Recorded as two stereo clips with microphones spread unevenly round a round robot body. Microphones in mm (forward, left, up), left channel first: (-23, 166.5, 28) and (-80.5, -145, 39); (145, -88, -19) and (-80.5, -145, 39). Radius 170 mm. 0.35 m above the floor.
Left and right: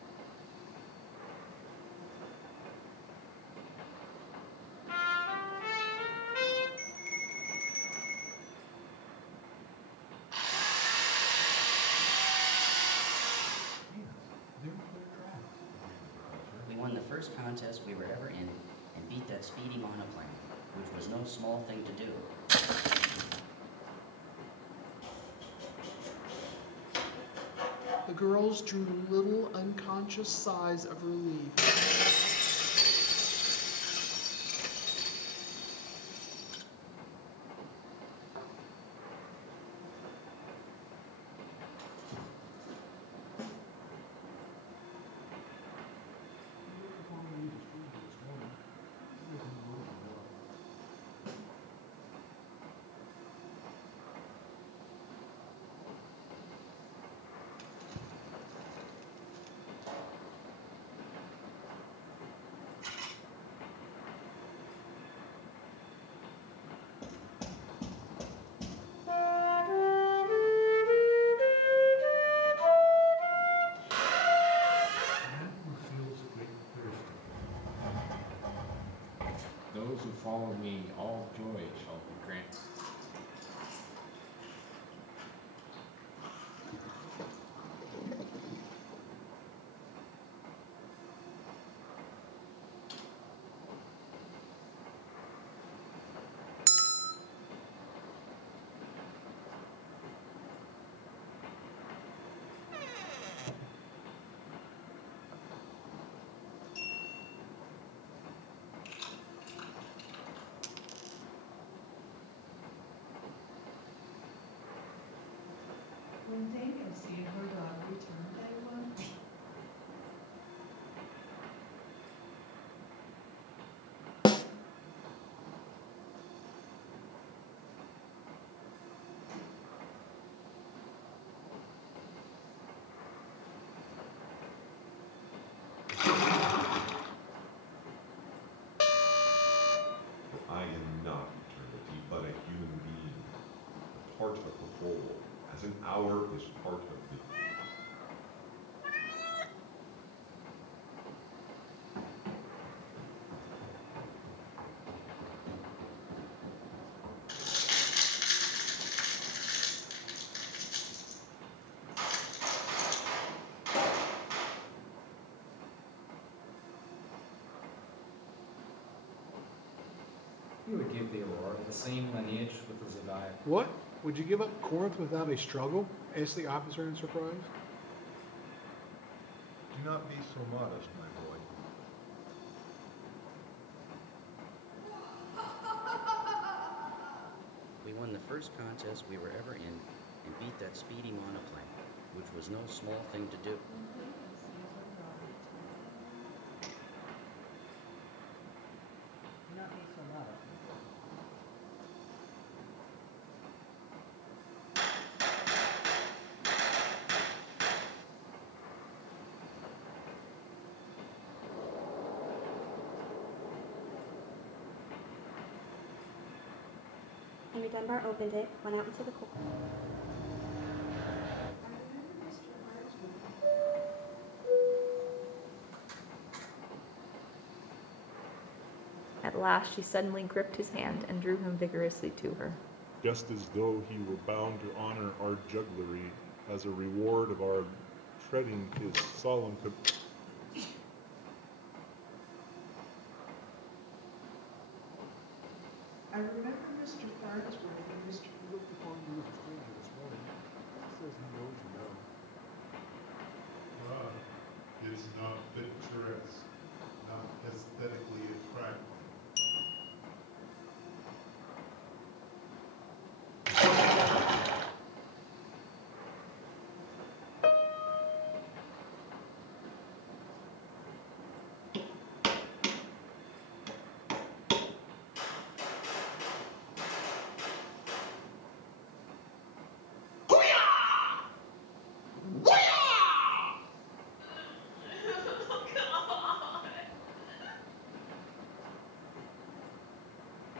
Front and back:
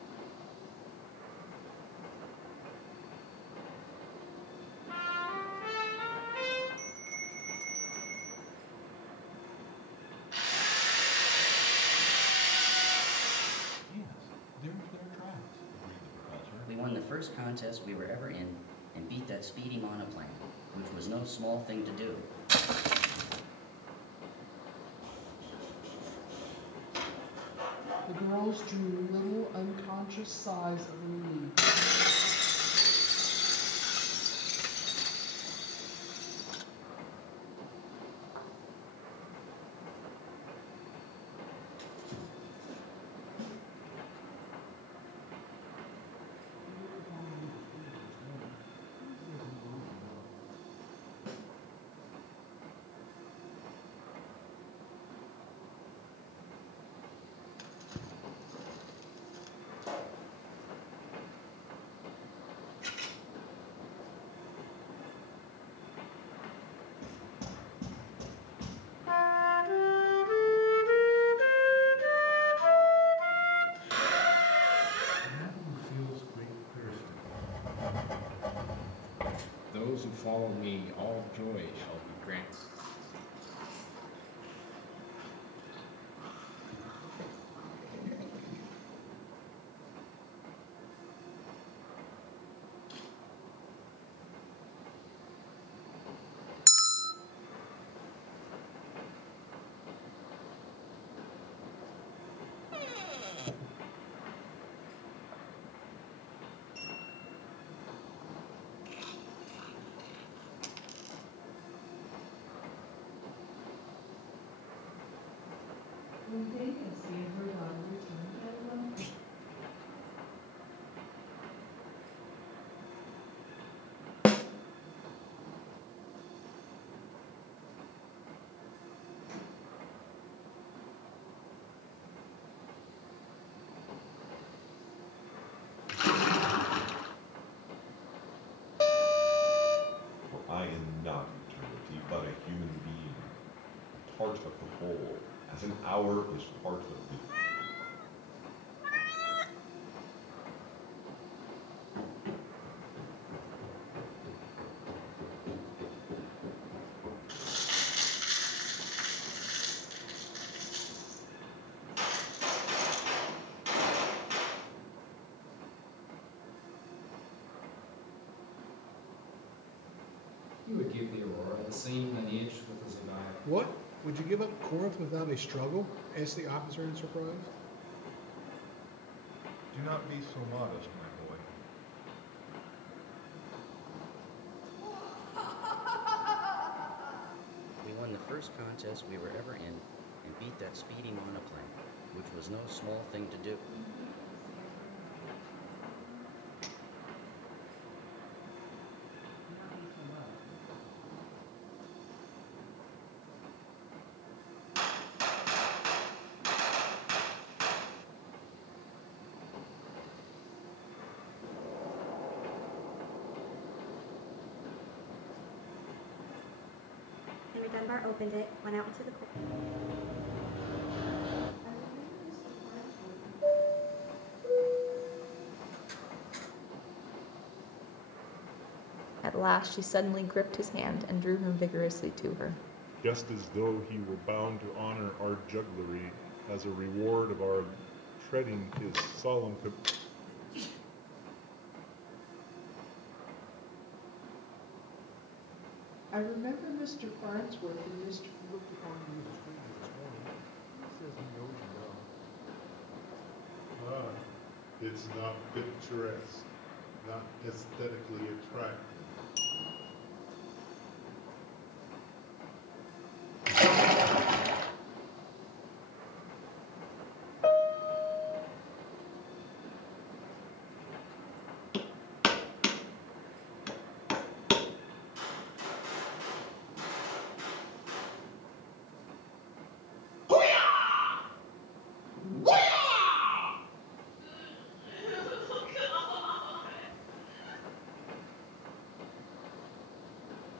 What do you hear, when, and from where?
4.9 s a trumpet: 120° left, 6 m
6.8 s a bell: 140° left, 2.0 m
10.3 s a drill: 125° right, 3 m
13.9 s a man speaking: 40° right, 1.9 m
16.7 s a man speaking: 115° right, 3 m
22.5 s an explosion: 150° right, 0.7 m
25.0 s chopping: 130° left, 6 m
28.1 s a woman speaking: 110° left, 1.3 m
31.6 s dishes clattering: 20° left, 0.9 m
38.4 s a thud: 150° right, 4.5 m
41.8 s a drawer: 125° right, 7.5 m
43.4 s a snare drum: 160° left, 4.5 m
46.7 s a man speaking: 110° left, 2 m
51.3 s a snare drum: 145° right, 3 m
57.6 s a drawer: 85° right, 2 m
59.8 s a pop: 90° right, 4 m
62.8 s a camera shutter: 125° right, 9.5 m
67.0 s knocking: 170° left, 7 m
69.1 s a flute: 5° left, 1.2 m
73.9 s a squeak: 115° right, 0.7 m
75.2 s a man speaking: 40° left, 3 m
77.2 s writing: 65° right, 8.5 m
79.7 s a man speaking: 25° right, 2.5 m
82.5 s chewing: 145° left, 9.5 m
86.6 s a toilet flushing: 145° left, 1.6 m
92.9 s typing on a keyboard: 85° left, 9.5 m
96.7 s a bell: 85° right, 0.8 m
102.7 s a squeak: 90° right, 0.7 m
106.8 s a clink: 115° left, 10 m
108.8 s keys jangling: 95° left, 7 m
110.6 s a dropped coin: 150° right, 1.5 m
116.2 s a woman speaking: 105° left, 8 m
119.0 s a clunk: 115° right, 4 m
124.2 s a snare drum: 35° left, 0.5 m
129.2 s a microwave: 120° right, 4.5 m
135.9 s a splash: 40° left, 1.2 m
138.8 s an alarm: 70° left, 1.2 m
140.3 s a man speaking: 100° right, 2.5 m
147.3 s a cat meowing: 20° left, 0.6 m
151.9 s running footsteps: 140° right, 7.5 m; by 157.2 s 110° right, 9 m
157.3 s crumpling: 140° left, 6 m
162.0 s a gunshot: 100° right, 4.5 m
163.7 s a pop: 145° left, 7 m
170.7 s a man speaking: 175° left, 5 m
173.4 s a man speaking: 175° left, 0.9 m
179.7 s a man speaking: 140° right, 2 m
184.8 s laughter: 55° right, 2.5 m
187.8 s a man speaking: 130° right, 1.0 m
193.7 s a woman speaking: 150° left, 5 m
196.6 s a finger snap: 125° right, 7.5 m
199.5 s a man speaking: 140° left, 1.9 m
204.8 s a gunshot: 160° right, 0.8 m
211.4 s an explosion: 130° left, 5 m
217.5 s a woman speaking: 165° right, 1.0 m
219.3 s running footsteps: 105° right, 4 m; by 221.5 s 95° right, 3 m
221.6 s a woman speaking: 120° left, 9 m
223.4 s a chime: 115° right, 8.5 m
229.2 s a woman speaking: 5° left, 0.9 m
233.0 s a man speaking: 130° right, 0.8 m
238.7 s ticking: 80° left, 0.9 m
240.3 s a sneeze: 135° right, 4 m
246.1 s a woman speaking: 90° right, 7 m
248.4 s a man speaking: 15° left, 1.4 m
253.8 s a man speaking: 100° right, 9 m
259.4 s a clink: 40° left, 1.5 m
263.5 s a splash: 105° right, 1.5 m
267.4 s a piano: 75° left, 0.9 m
271.7 s hammering: 70° right, 2.5 m
275.1 s a gunshot: 145° left, 8.5 m
280.3 s a shout: 115° left, 3.5 m
284.2 s crying: 90° left, 9.5 m